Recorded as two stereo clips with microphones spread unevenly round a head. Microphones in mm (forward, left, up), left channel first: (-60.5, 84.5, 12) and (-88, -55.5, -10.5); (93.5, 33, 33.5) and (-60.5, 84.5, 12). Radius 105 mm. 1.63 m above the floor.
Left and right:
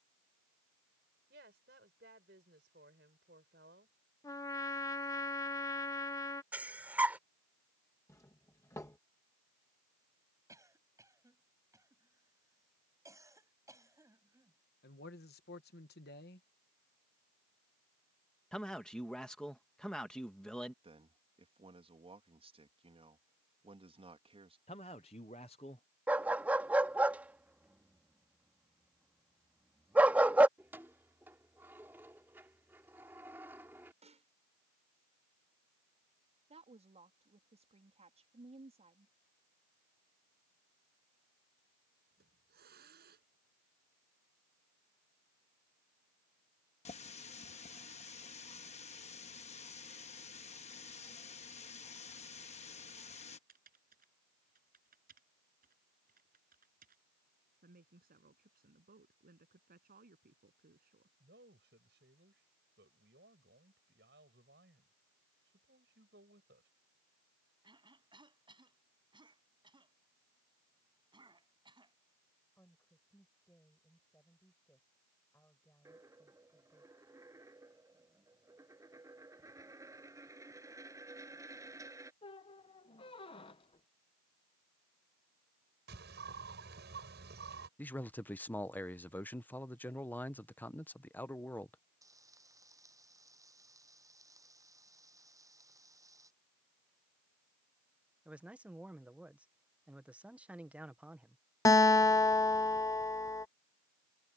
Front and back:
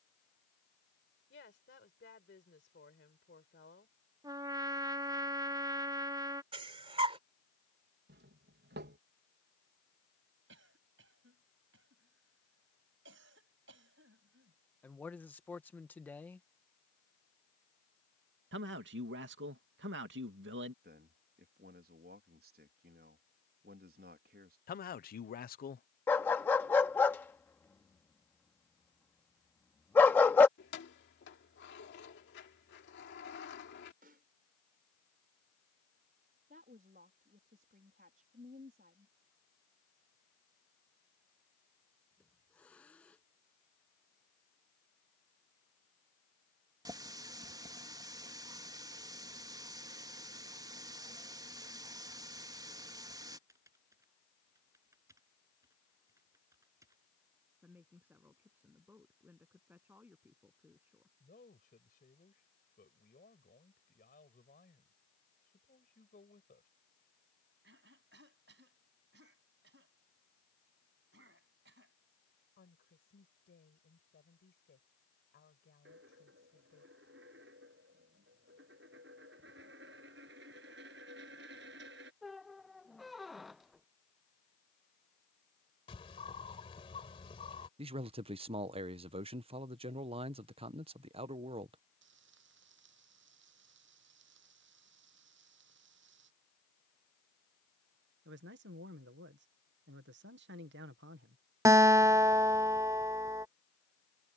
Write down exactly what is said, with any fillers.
Yes, that was bad business for him, poor fellow. And what is a sportsman today? Come out, you rascal! Come out, you villain! Then, if one is a walking stick, you know, one does not care. Come out, you rascal! That was locked with the spring catch from the inside. By making several trips in the boat, Linda could fetch all your people to the shore. No, said the sailors, but we are going to the Isles of Iron. Suppose you go with us. On Christmas Day in seventy-six, our gallant troops had built... These relatively small areas of ocean follow the general lines of the continents of the outer world. It was nice and warm in the woods, and with the sun shining down upon him,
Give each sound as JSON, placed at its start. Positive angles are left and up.
{"t": 1.3, "sound": "a woman speaking", "azimuth_deg": -60}
{"t": 4.2, "sound": "a trumpet", "azimuth_deg": 100}
{"t": 6.5, "sound": "breathing", "azimuth_deg": 170}
{"t": 8.1, "sound": "a doorbell", "azimuth_deg": 150}
{"t": 10.5, "sound": "a cough", "azimuth_deg": -170}
{"t": 14.8, "sound": "a man speaking", "azimuth_deg": 60}
{"t": 18.5, "sound": "a man speaking", "azimuth_deg": 160}
{"t": 20.8, "sound": "a man speaking", "azimuth_deg": -150}
{"t": 24.7, "sound": "a man speaking", "azimuth_deg": 15}
{"t": 26.1, "sound": "a dog barking", "azimuth_deg": -10}
{"t": 30.6, "sound": "keys jangling", "azimuth_deg": -20}
{"t": 34.0, "sound": "a snare drum", "azimuth_deg": -145}
{"t": 36.5, "sound": "a woman speaking", "azimuth_deg": -145}
{"t": 42.1, "sound": "a hiss", "azimuth_deg": -100}
{"t": 46.9, "sound": "a running tap", "azimuth_deg": 95}
{"t": 53.5, "sound": "typing on a keyboard", "azimuth_deg": -120}
{"t": 57.6, "sound": "a woman speaking", "azimuth_deg": -115}
{"t": 61.2, "sound": "a man speaking", "azimuth_deg": -70}
{"t": 67.6, "sound": "a cough", "azimuth_deg": -160}
{"t": 72.6, "sound": "a woman speaking", "azimuth_deg": 0}
{"t": 75.8, "sound": "a dropped coin", "azimuth_deg": -170}
{"t": 82.2, "sound": "a squeak", "azimuth_deg": 65}
{"t": 85.9, "sound": "a bird", "azimuth_deg": -85}
{"t": 87.8, "sound": "a man speaking", "azimuth_deg": 130}
{"t": 92.0, "sound": "frying", "azimuth_deg": -170}
{"t": 98.2, "sound": "a man speaking", "azimuth_deg": 180}
{"t": 101.7, "sound": "a guitar", "azimuth_deg": 95}